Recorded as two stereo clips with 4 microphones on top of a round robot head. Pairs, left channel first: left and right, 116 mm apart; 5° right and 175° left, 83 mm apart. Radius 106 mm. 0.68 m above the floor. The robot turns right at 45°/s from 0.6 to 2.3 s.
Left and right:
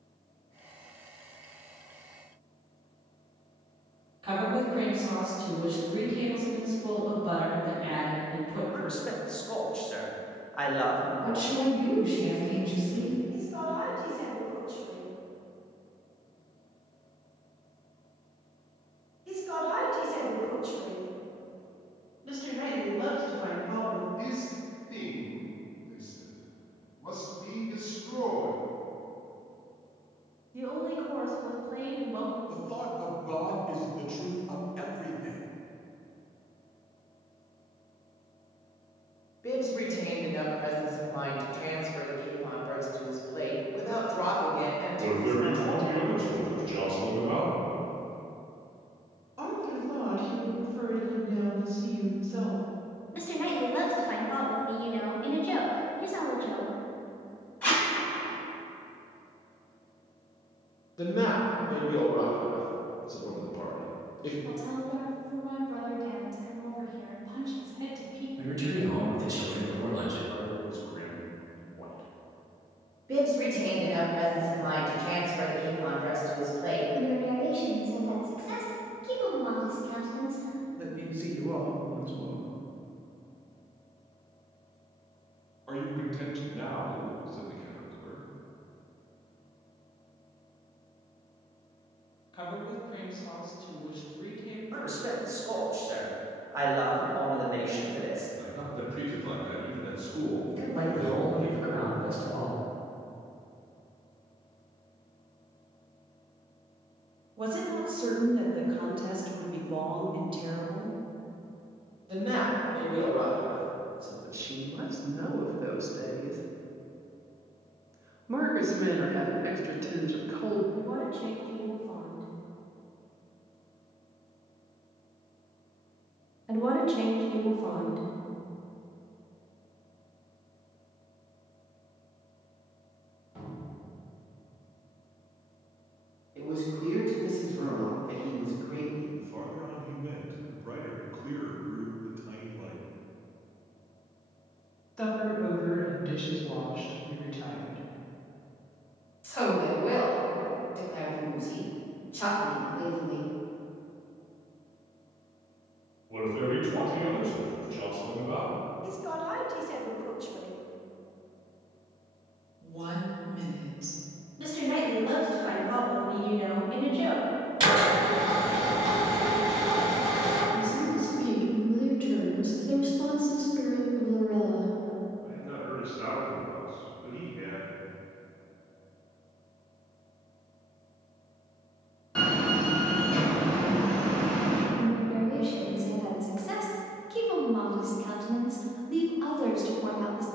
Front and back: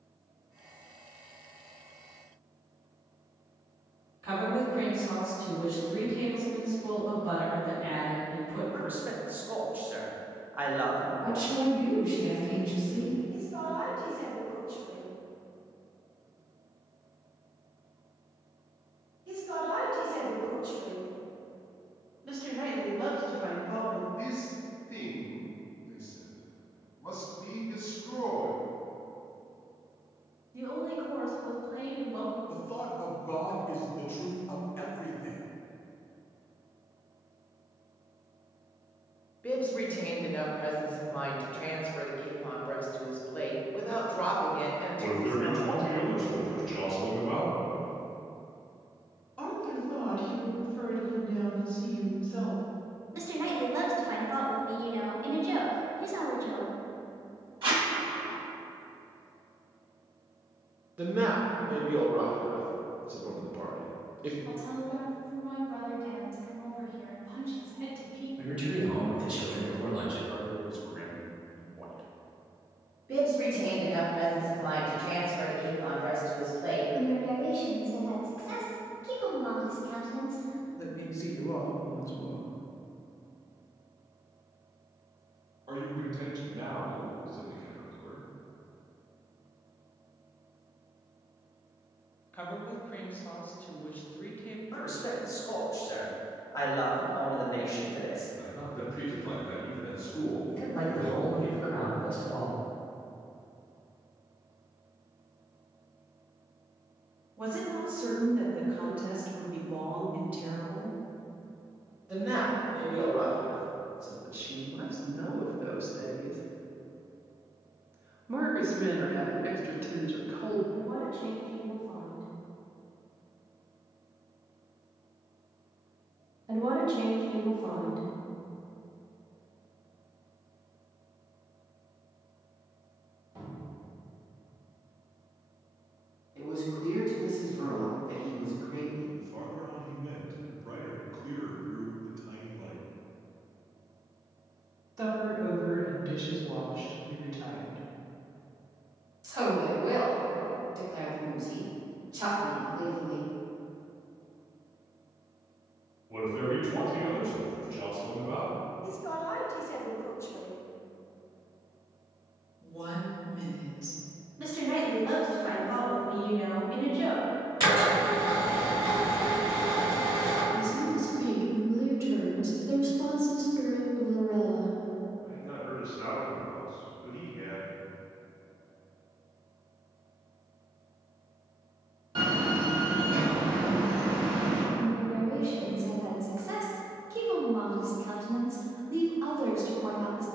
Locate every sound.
4.2 s a woman speaking: 135° right, 1.9 m
8.7 s a man speaking: 160° left, 0.6 m
11.2 s a woman speaking: 135° right, 1.8 m
13.3 s a woman speaking: 135° right, 1.9 m
19.3 s a woman speaking: 175° right, 1.2 m
22.2 s a woman speaking: 100° right, 1.3 m
24.2 s a man speaking: 30° left, 1.1 m
30.5 s a woman speaking: 150° right, 0.8 m
32.5 s a man speaking: 15° left, 0.7 m
39.4 s a woman speaking: 50° left, 0.7 m
45.0 s a man speaking: 100° right, 1.0 m
49.4 s a woman speaking: 60° right, 0.9 m
53.1 s a woman speaking: 155° left, 0.7 m
57.6 s tape being pulled: 165° left, 0.9 m
61.0 s a man speaking: 120° left, 0.5 m
64.4 s a woman speaking: 135° right, 1.2 m
68.4 s a man speaking: 120° right, 1.1 m
70.3 s a man speaking: 100° left, 0.7 m
73.1 s a woman speaking: 140° right, 1.0 m
76.9 s a woman speaking: 125° right, 1.5 m
80.8 s a man speaking: 25° right, 0.6 m
85.7 s a man speaking: straight behind, 1.0 m
92.3 s a woman speaking: 60° left, 0.7 m
94.7 s a man speaking: 35° right, 0.7 m
98.4 s a man speaking: 65° right, 1.1 m
100.5 s a man speaking: 75° right, 1.7 m
107.4 s a woman speaking: 115° right, 0.7 m
112.1 s a man speaking: 115° right, 1.6 m
114.2 s a woman speaking: 145° right, 0.6 m
120.7 s a woman speaking: 150° right, 1.6 m
126.5 s a woman speaking: 175° right, 0.8 m
133.3 s a cupboard door: 160° right, 1.5 m
136.3 s a man speaking: 160° right, 1.6 m
139.2 s a man speaking: 155° right, 0.7 m
145.0 s a woman speaking: 165° left, 0.6 m
149.2 s a woman speaking: 160° left, 1.4 m
156.1 s a man speaking: 135° right, 1.8 m
158.8 s a woman speaking: 5° right, 0.5 m
162.6 s a woman speaking: 85° right, 1.1 m
164.4 s a woman speaking: 115° right, 1.4 m
167.6 s a drill: 140° right, 1.9 m
170.5 s a woman speaking: 160° left, 0.9 m
175.2 s a man speaking: 160° right, 1.6 m
182.2 s a door slam: 170° left, 1.1 m
184.8 s a woman speaking: 175° right, 0.9 m